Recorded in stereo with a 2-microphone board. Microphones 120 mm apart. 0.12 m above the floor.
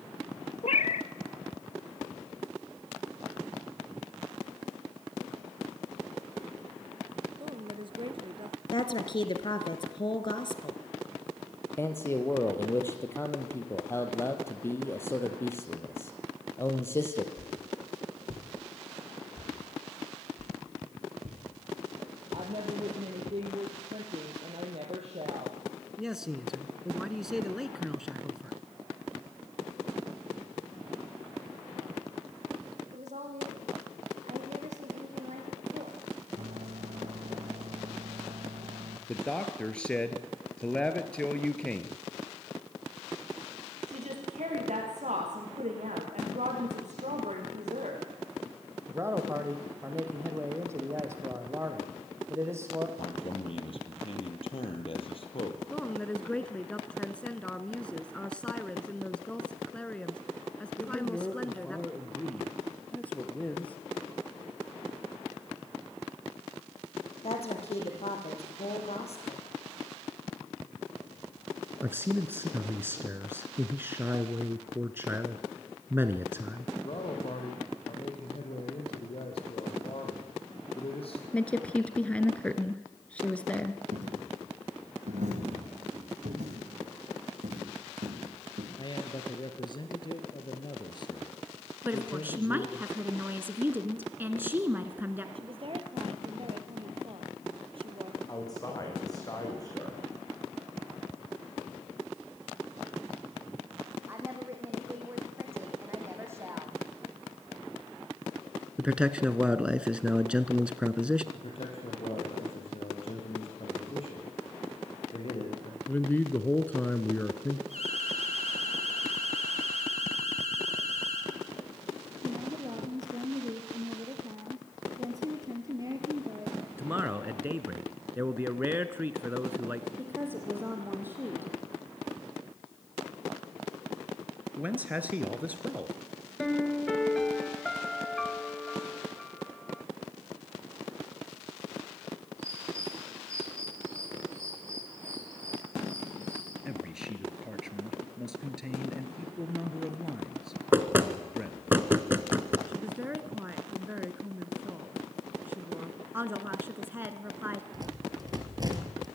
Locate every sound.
0.6 s a cat meowing: 65° left (ahead or behind), 0.6 m
7.4 s a woman speaking: 45° right (ahead or behind), 1.6 m
8.7 s a woman speaking: 40° left (ahead or behind), 1.8 m
11.8 s a man speaking: 20° left (ahead or behind), 3 m
17.4 s a whoosh: 85° right, 4 m
22.3 s a woman speaking: 60° right (ahead or behind), 3.5 m
26.0 s a man speaking: 5° right (ahead or behind), 1.1 m
32.9 s a woman speaking: 75° right (ahead or behind), 6 m
36.4 s a microwave: 65° right (ahead or behind), 3.5 m
39.1 s a man speaking: 10° left (ahead or behind), 2 m
43.9 s a woman speaking: 75° right (ahead or behind), 8.5 m
48.9 s a man speaking: 20° right (ahead or behind), 4 m
53.0 s a man speaking: 50° left (ahead or behind), 3.5 m
55.7 s a woman speaking: 10° left (ahead or behind), 1.1 m
60.8 s a man speaking: 10° left (ahead or behind), 3 m
67.2 s a woman speaking: 60° left (ahead or behind), 5 m
71.8 s a man speaking: 20° right (ahead or behind), 1.2 m
76.8 s a man speaking: 50° left (ahead or behind), 5 m
81.3 s a woman speaking: 10° left (ahead or behind), 1.5 m
83.9 s a dropped coin: 85° right, 8.5 m
88.8 s a man speaking: 40° left (ahead or behind), 2 m
91.8 s a woman speaking: 15° right (ahead or behind), 1.6 m
95.3 s a woman speaking: 50° right (ahead or behind), 3 m
98.3 s a man speaking: 30° left (ahead or behind), 8.5 m
104.1 s a woman speaking: 20° right (ahead or behind), 5 m
108.8 s a man speaking: 10° right (ahead or behind), 1.1 m
111.3 s a man speaking: 55° left (ahead or behind), 7.5 m
115.9 s a man speaking: 15° left (ahead or behind), 1.4 m
117.7 s an alarm: 60° left (ahead or behind), 4 m
122.2 s a woman speaking: 30° right (ahead or behind), 2 m
126.8 s a man speaking: 20° right (ahead or behind), 1.1 m
130.0 s a woman speaking: 15° right (ahead or behind), 4.5 m
134.6 s a man speaking: 10° right (ahead or behind), 1.8 m
136.4 s a piano: 5° left (ahead or behind), 0.7 m
142.4 s a bird: 85° right, 5 m
146.7 s a man speaking: 5° right (ahead or behind), 2 m
150.7 s knocking: 15° right (ahead or behind), 1.2 m
152.7 s a woman speaking: 15° right (ahead or behind), 1.2 m
156.1 s a woman speaking: 20° right (ahead or behind), 1.2 m
157.7 s a rattle: 35° right (ahead or behind), 2.5 m